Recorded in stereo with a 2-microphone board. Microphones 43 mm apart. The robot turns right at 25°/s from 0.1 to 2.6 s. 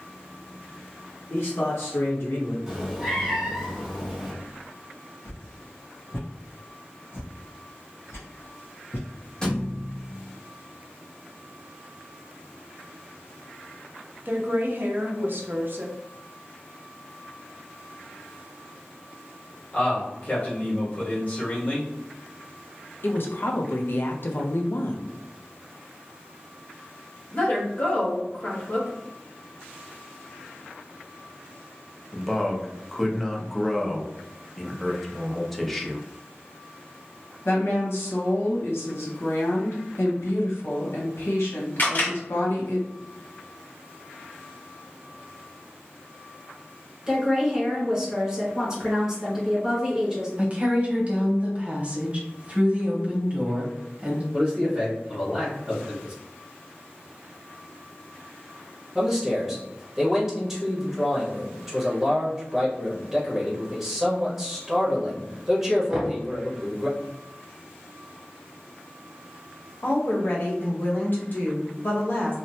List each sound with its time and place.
1.3 s a man speaking: 75° left, 0.8 m; by 2.6 s 105° left, 0.8 m
2.7 s a cat meowing: 10° right (ahead or behind), 1.0 m
5.2 s a whoosh: 65° left (ahead or behind), 1.0 m
9.4 s a thud: 20° left (ahead or behind), 0.8 m
14.2 s a woman speaking: 50° right (ahead or behind), 0.5 m
19.7 s a man speaking: 35° left (ahead or behind), 1.5 m
23.0 s a woman speaking: 55° left (ahead or behind), 0.5 m
27.3 s a woman speaking: 40° left (ahead or behind), 1.4 m
32.1 s a man speaking: 5° left (ahead or behind), 0.6 m
37.5 s a woman speaking: 70° left (ahead or behind), 0.9 m
41.8 s a camera shutter: 45° left (ahead or behind), 1.6 m
47.1 s a woman speaking: 10° right (ahead or behind), 1.6 m
50.4 s a woman speaking: 30° right (ahead or behind), 0.9 m
54.3 s a man speaking: 10° right (ahead or behind), 1.3 m
59.0 s a man speaking: 5° right (ahead or behind), 1.2 m
65.9 s knocking: 20° right (ahead or behind), 0.9 m
69.8 s a woman speaking: 50° left (ahead or behind), 1.3 m